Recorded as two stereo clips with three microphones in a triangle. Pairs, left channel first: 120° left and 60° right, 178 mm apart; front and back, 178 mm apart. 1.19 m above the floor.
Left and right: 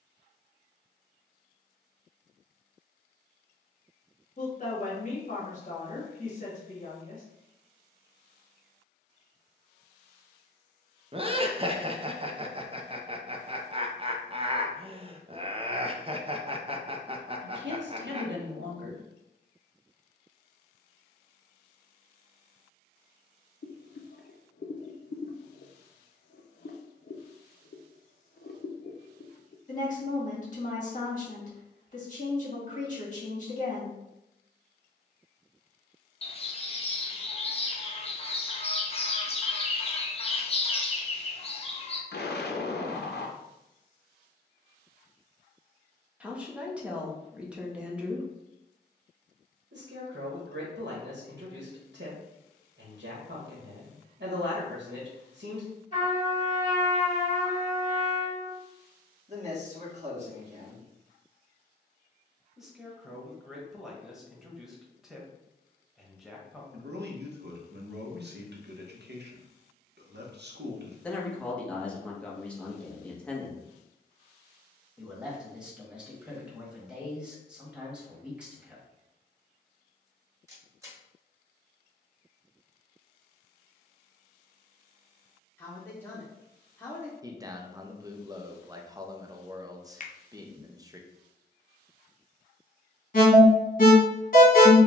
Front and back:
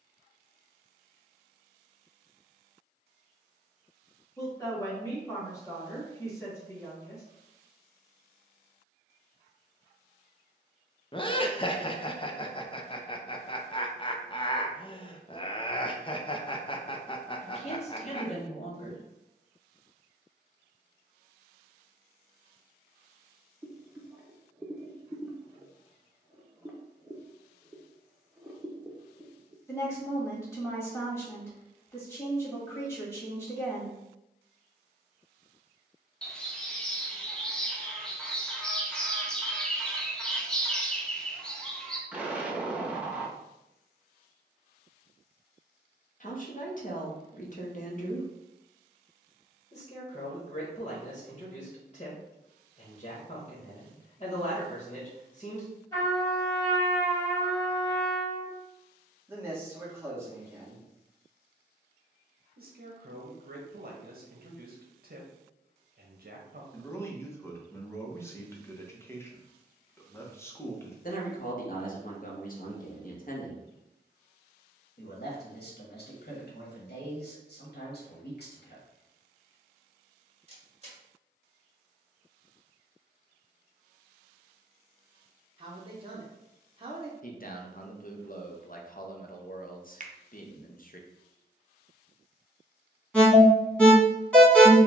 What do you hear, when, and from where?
4.4 s a woman speaking: 70° left, 1.6 m
11.1 s laughter: 35° right, 0.6 m
17.4 s a woman speaking: 55° right, 1.2 m
23.6 s boiling: 100° left, 0.6 m
29.7 s a woman speaking: 75° left, 1.7 m
36.2 s a bird: 85° left, 0.6 m
42.1 s an explosion: 100° left, 0.7 m
46.2 s a woman speaking: 20° left, 0.9 m
49.7 s a man speaking: 60° right, 1.2 m
55.9 s a trumpet: 70° left, 2.0 m
59.3 s a man speaking: 105° right, 1.5 m
62.6 s a man speaking: 150° right, 1.1 m
66.7 s a man speaking: 75° right, 0.9 m
71.0 s a man speaking: 35° left, 1.0 m
75.0 s a man speaking: 25° left, 1.7 m
80.5 s a camera shutter: 130° right, 1.6 m
85.6 s a man speaking: 175° right, 0.7 m
87.2 s a man speaking: 5° left, 0.6 m
90.0 s a finger snap: 150° left, 0.5 m
93.1 s an alarm: 80° left, 1.7 m